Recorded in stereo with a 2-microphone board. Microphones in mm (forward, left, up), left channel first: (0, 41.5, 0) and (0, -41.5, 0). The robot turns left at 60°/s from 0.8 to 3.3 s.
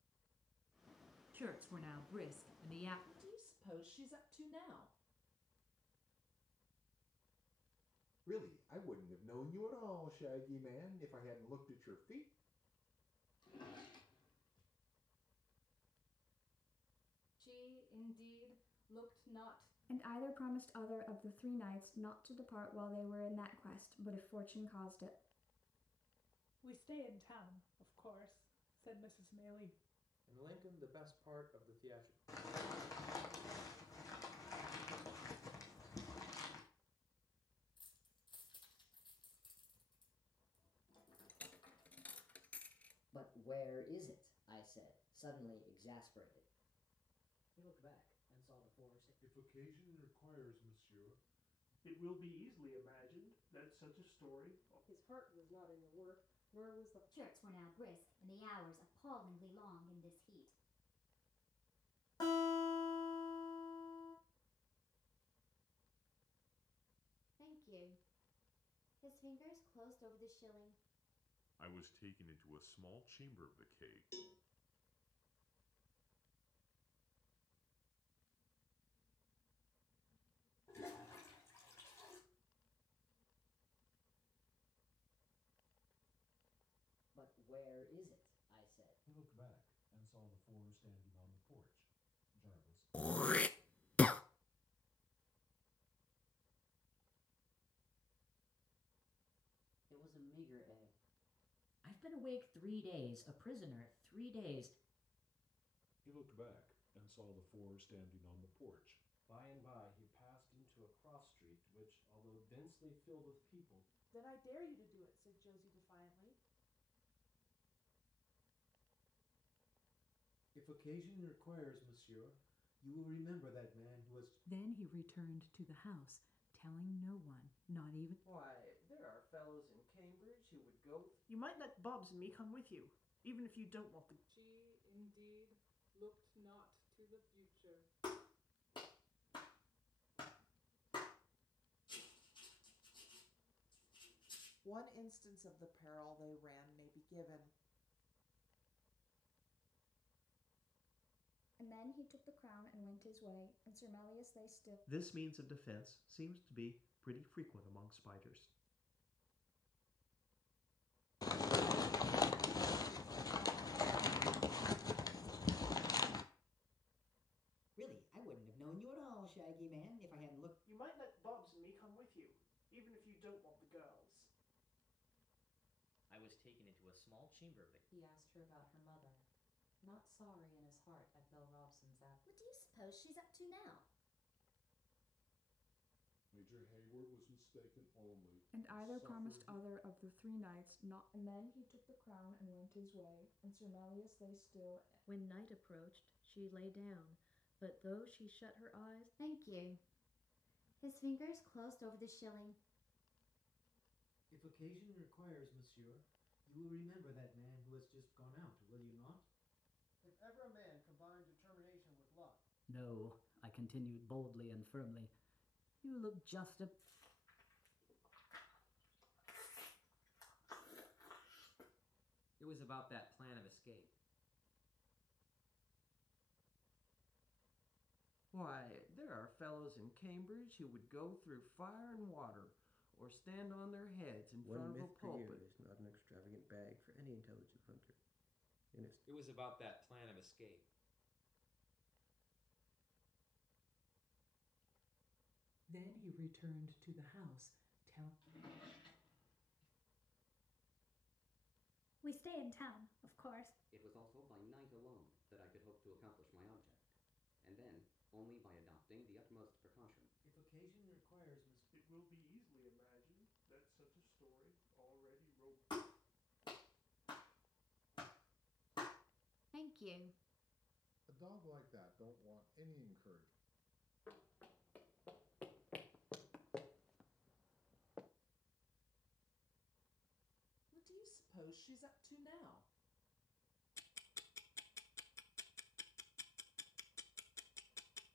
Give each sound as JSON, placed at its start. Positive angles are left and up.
{"t": 1.3, "sound": "a woman speaking", "side_deg": -25, "distance_m": 1.3}
{"t": 3.1, "sound": "a woman speaking", "side_deg": 20, "distance_m": 2.5}
{"t": 8.3, "sound": "a man speaking", "side_deg": 25, "distance_m": 3.5}
{"t": 13.4, "sound": "a drawer", "side_deg": 65, "distance_m": 4.5}
{"t": 17.4, "sound": "a woman speaking", "side_deg": 60, "distance_m": 5.0}
{"t": 19.9, "sound": "a woman speaking", "side_deg": 20, "distance_m": 1.5}
{"t": 26.6, "sound": "a woman speaking", "side_deg": 60, "distance_m": 3.0}
{"t": 30.3, "sound": "a man speaking", "side_deg": -55, "distance_m": 2.5}
{"t": 32.3, "sound": "crumpling", "side_deg": 45, "distance_m": 2.5}
{"t": 37.8, "sound": "keys jangling", "side_deg": 70, "distance_m": 3.0}
{"t": 41.3, "sound": "a dropped coin", "side_deg": 15, "distance_m": 0.9}
{"t": 43.1, "sound": "a man speaking", "side_deg": 60, "distance_m": 3.0}
{"t": 47.6, "sound": "a man speaking", "side_deg": 45, "distance_m": 8.0}
{"t": 49.2, "sound": "a man speaking", "side_deg": 55, "distance_m": 7.5}
{"t": 51.8, "sound": "a man speaking", "side_deg": 60, "distance_m": 10.0}
{"t": 54.9, "sound": "a woman speaking", "side_deg": 45, "distance_m": 3.0}
{"t": 57.1, "sound": "a woman speaking", "side_deg": 65, "distance_m": 4.0}
{"t": 62.2, "sound": "a guitar", "side_deg": 50, "distance_m": 6.5}
{"t": 67.4, "sound": "a woman speaking", "side_deg": 40, "distance_m": 3.0}
{"t": 71.6, "sound": "a man speaking", "side_deg": 30, "distance_m": 1.2}
{"t": 74.1, "sound": "a cowbell", "side_deg": 30, "distance_m": 1.3}
{"t": 80.7, "sound": "a toilet flushing", "side_deg": 35, "distance_m": 9.0}
{"t": 87.2, "sound": "a man speaking", "side_deg": 70, "distance_m": 3.0}
{"t": 89.1, "sound": "a man speaking", "side_deg": 30, "distance_m": 9.5}
{"t": 92.9, "sound": "throat clearing", "side_deg": 15, "distance_m": 0.5}
{"t": 99.9, "sound": "a man speaking", "side_deg": 45, "distance_m": 4.0}
{"t": 101.8, "sound": "a man speaking", "side_deg": 5, "distance_m": 2.0}
{"t": 106.0, "sound": "a man speaking", "side_deg": 20, "distance_m": 3.5}
{"t": 109.3, "sound": "a man speaking", "side_deg": 30, "distance_m": 7.0}
{"t": 114.1, "sound": "a woman speaking", "side_deg": 45, "distance_m": 3.0}
{"t": 120.5, "sound": "a man speaking", "side_deg": 60, "distance_m": 3.5}
{"t": 124.5, "sound": "a woman speaking", "side_deg": 25, "distance_m": 1.1}
{"t": 128.2, "sound": "a woman speaking", "side_deg": 60, "distance_m": 9.0}
{"t": 131.3, "sound": "a woman speaking", "side_deg": 20, "distance_m": 1.3}
{"t": 134.3, "sound": "a woman speaking", "side_deg": -55, "distance_m": 3.0}
{"t": 138.0, "sound": "a clap", "side_deg": 70, "distance_m": 7.5}
{"t": 141.9, "sound": "writing", "side_deg": 70, "distance_m": 6.5}
{"t": 144.7, "sound": "a woman speaking", "side_deg": 55, "distance_m": 1.8}
{"t": 151.6, "sound": "a woman speaking", "side_deg": 40, "distance_m": 1.9}
{"t": 154.9, "sound": "a man speaking", "side_deg": 15, "distance_m": 1.1}
{"t": 161.2, "sound": "crumpling", "side_deg": 50, "distance_m": 0.9}
{"t": 167.8, "sound": "a man speaking", "side_deg": 0, "distance_m": 3.5}
{"t": 170.7, "sound": "a woman speaking", "side_deg": 65, "distance_m": 9.5}
{"t": 176.1, "sound": "a man speaking", "side_deg": 20, "distance_m": 3.0}
{"t": 177.9, "sound": "a woman speaking", "side_deg": 55, "distance_m": 6.5}
{"t": 182.3, "sound": "a woman speaking", "side_deg": 50, "distance_m": 2.5}
{"t": 186.3, "sound": "a man speaking", "side_deg": 30, "distance_m": 3.0}
{"t": 188.5, "sound": "a woman speaking", "side_deg": -20, "distance_m": 1.2}
{"t": 191.1, "sound": "a woman speaking", "side_deg": 30, "distance_m": 3.0}
{"t": 195.1, "sound": "a woman speaking", "side_deg": 15, "distance_m": 1.4}
{"t": 199.2, "sound": "a woman speaking", "side_deg": 40, "distance_m": 1.6}
{"t": 204.3, "sound": "a man speaking", "side_deg": 75, "distance_m": 6.5}
{"t": 210.0, "sound": "a man speaking", "side_deg": 25, "distance_m": 5.5}
{"t": 212.7, "sound": "a man speaking", "side_deg": 15, "distance_m": 1.0}
{"t": 216.8, "sound": "chewing", "side_deg": 45, "distance_m": 3.5}
{"t": 222.4, "sound": "a man speaking", "side_deg": 20, "distance_m": 1.5}
{"t": 228.3, "sound": "a woman speaking", "side_deg": 20, "distance_m": 1.2}
{"t": 234.4, "sound": "a man speaking", "side_deg": -30, "distance_m": 1.4}
{"t": 239.1, "sound": "a man speaking", "side_deg": -5, "distance_m": 3.0}
{"t": 245.7, "sound": "a woman speaking", "side_deg": -30, "distance_m": 2.5}
{"t": 248.2, "sound": "a drawer", "side_deg": 70, "distance_m": 9.0}
{"t": 252.0, "sound": "a woman speaking", "side_deg": 30, "distance_m": 1.8}
{"t": 253.7, "sound": "a man speaking", "side_deg": -10, "distance_m": 2.0}
{"t": 260.2, "sound": "a man speaking", "side_deg": 60, "distance_m": 7.0}
{"t": 261.7, "sound": "a man speaking", "side_deg": 60, "distance_m": 9.0}
{"t": 265.7, "sound": "a clap", "side_deg": 65, "distance_m": 7.5}
{"t": 269.5, "sound": "a woman speaking", "side_deg": -5, "distance_m": 1.1}
{"t": 271.1, "sound": "a man speaking", "side_deg": -55, "distance_m": 2.0}
{"t": 274.1, "sound": "running footsteps", "side_deg": 20, "distance_m": 3.0}
{"t": 280.7, "sound": "a woman speaking", "side_deg": 55, "distance_m": 2.0}
{"t": 283.8, "sound": "ticking", "side_deg": 40, "distance_m": 0.7}